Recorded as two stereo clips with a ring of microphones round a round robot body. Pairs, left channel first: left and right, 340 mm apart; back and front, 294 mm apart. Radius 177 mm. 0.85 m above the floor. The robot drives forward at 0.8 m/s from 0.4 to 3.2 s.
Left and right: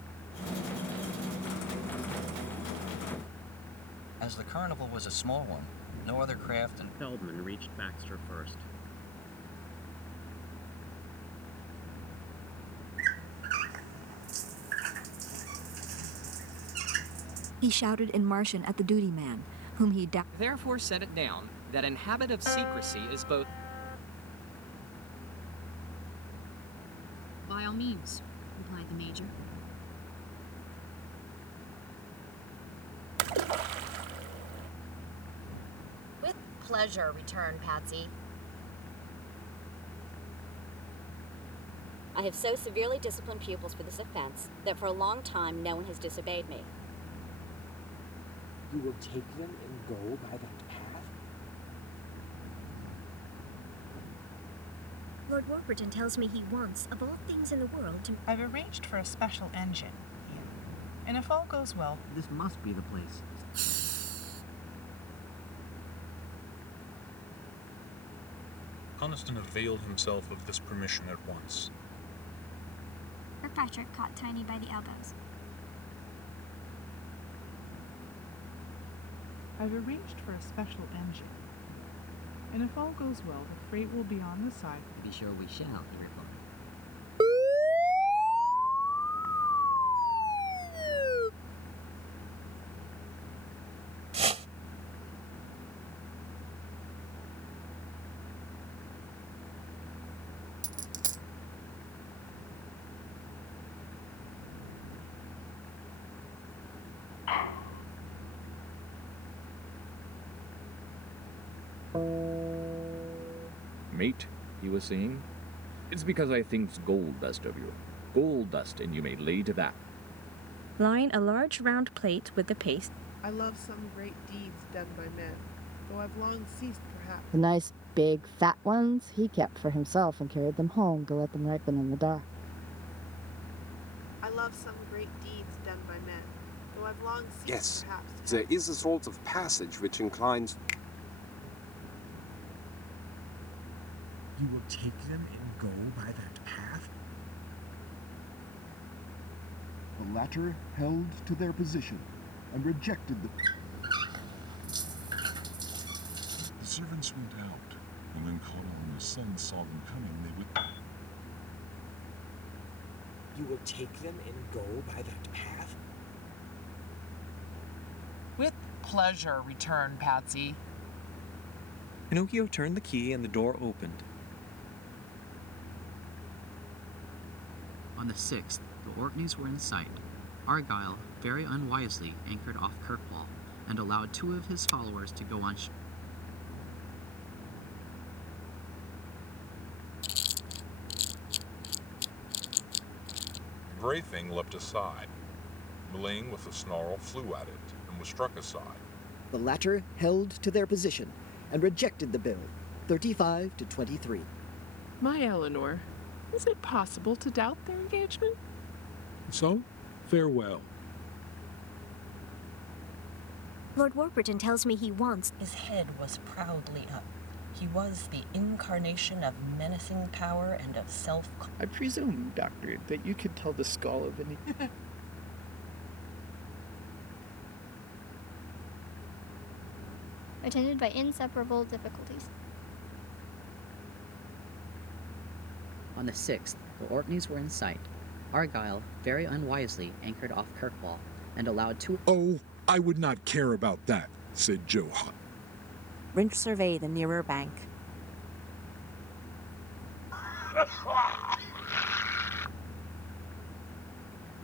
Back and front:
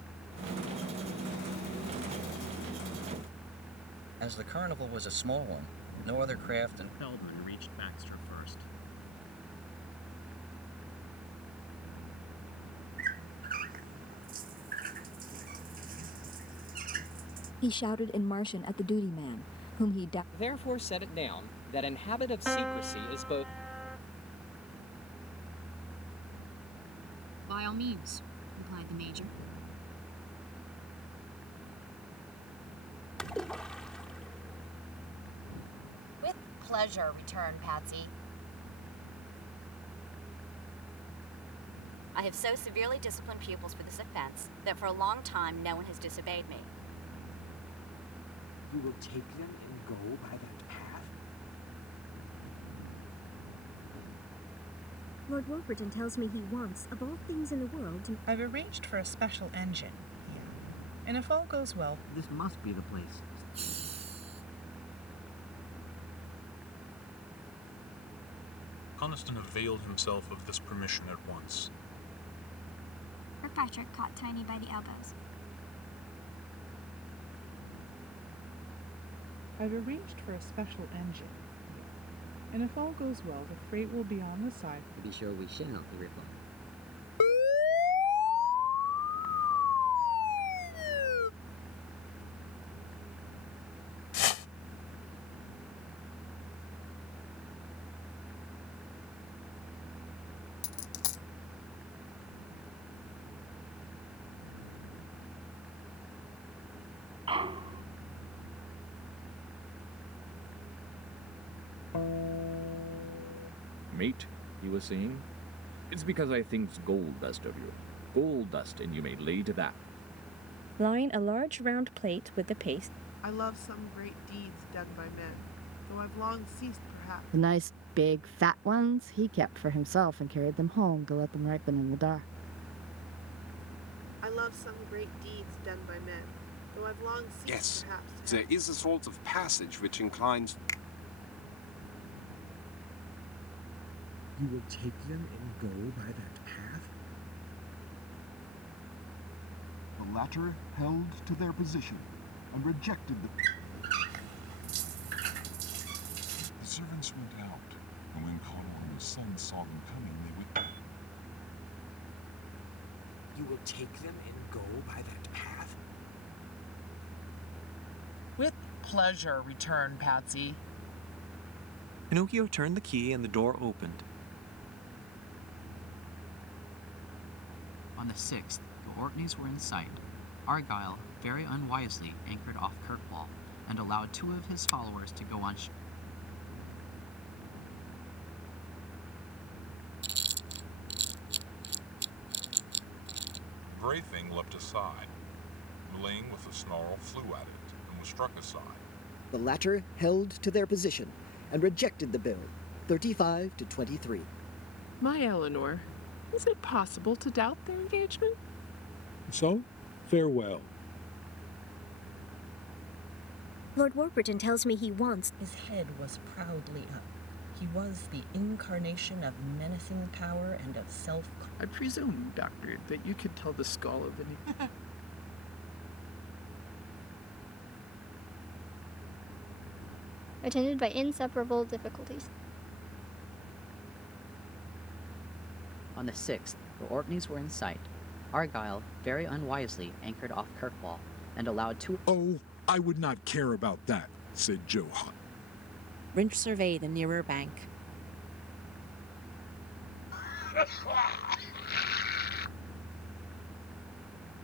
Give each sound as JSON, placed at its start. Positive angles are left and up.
{"t": 4.2, "sound": "a man speaking", "azimuth_deg": 50}
{"t": 7.0, "sound": "a man speaking", "azimuth_deg": 175}
{"t": 13.0, "sound": "a squeak", "azimuth_deg": -65}
{"t": 17.6, "sound": "a woman speaking", "azimuth_deg": -110}
{"t": 20.3, "sound": "a man speaking", "azimuth_deg": -115}
{"t": 22.4, "sound": "a piano", "azimuth_deg": 90}
{"t": 27.4, "sound": "a woman speaking", "azimuth_deg": 35}
{"t": 33.2, "sound": "a splash", "azimuth_deg": -90}
{"t": 36.2, "sound": "a woman speaking", "azimuth_deg": -35}
{"t": 42.1, "sound": "a woman speaking", "azimuth_deg": -15}
{"t": 48.7, "sound": "a man speaking", "azimuth_deg": 165}
{"t": 55.3, "sound": "a woman speaking", "azimuth_deg": -95}
{"t": 58.3, "sound": "a woman speaking", "azimuth_deg": 55}
{"t": 62.1, "sound": "a man speaking", "azimuth_deg": 145}
{"t": 63.5, "sound": "laughter", "azimuth_deg": -75}
{"t": 69.0, "sound": "a man speaking", "azimuth_deg": 150}
{"t": 73.4, "sound": "a woman speaking", "azimuth_deg": 145}
{"t": 79.6, "sound": "a woman speaking", "azimuth_deg": 55}
{"t": 85.0, "sound": "a man speaking", "azimuth_deg": 55}
{"t": 87.2, "sound": "a siren", "azimuth_deg": -165}
{"t": 94.1, "sound": "a whoosh", "azimuth_deg": -165}
{"t": 100.6, "sound": "a dropped coin", "azimuth_deg": -160}
{"t": 107.3, "sound": "a clunk", "azimuth_deg": 70}
{"t": 111.9, "sound": "a guitar", "azimuth_deg": -165}
{"t": 113.9, "sound": "a man speaking", "azimuth_deg": -40}
{"t": 120.8, "sound": "a woman speaking", "azimuth_deg": -60}
{"t": 123.2, "sound": "a woman speaking", "azimuth_deg": 155}
{"t": 127.3, "sound": "a woman speaking", "azimuth_deg": -15}
{"t": 134.2, "sound": "a woman speaking", "azimuth_deg": 45}
{"t": 137.5, "sound": "a man speaking", "azimuth_deg": 170}
{"t": 140.7, "sound": "a finger snap", "azimuth_deg": 100}
{"t": 144.4, "sound": "a man speaking", "azimuth_deg": -65}
{"t": 150.0, "sound": "a man speaking", "azimuth_deg": 155}
{"t": 153.4, "sound": "a squeak", "azimuth_deg": -10}
{"t": 156.6, "sound": "a man speaking", "azimuth_deg": -140}
{"t": 160.6, "sound": "a piano", "azimuth_deg": 60}
{"t": 163.3, "sound": "a man speaking", "azimuth_deg": 160}
{"t": 168.4, "sound": "a woman speaking", "azimuth_deg": 135}
{"t": 172.1, "sound": "a man speaking", "azimuth_deg": 30}
{"t": 178.0, "sound": "a man speaking", "azimuth_deg": -145}
{"t": 184.7, "sound": "a finger snap", "azimuth_deg": -160}
{"t": 190.0, "sound": "chewing", "azimuth_deg": 55}
{"t": 193.7, "sound": "a man speaking", "azimuth_deg": 0}
{"t": 199.3, "sound": "a man speaking", "azimuth_deg": 140}
{"t": 205.0, "sound": "a woman speaking", "azimuth_deg": 140}
{"t": 209.3, "sound": "a man speaking", "azimuth_deg": 125}
{"t": 213.8, "sound": "a woman speaking", "azimuth_deg": 125}
{"t": 215.4, "sound": "a woman speaking", "azimuth_deg": -65}
{"t": 221.6, "sound": "a man speaking", "azimuth_deg": -150}
{"t": 224.5, "sound": "a giggle", "azimuth_deg": 25}
{"t": 230.4, "sound": "a woman speaking", "azimuth_deg": 85}
{"t": 236.0, "sound": "a man speaking", "azimuth_deg": -95}
{"t": 242.1, "sound": "a man speaking", "azimuth_deg": -140}
{"t": 246.1, "sound": "a woman speaking", "azimuth_deg": -15}
{"t": 250.1, "sound": "a cough", "azimuth_deg": 165}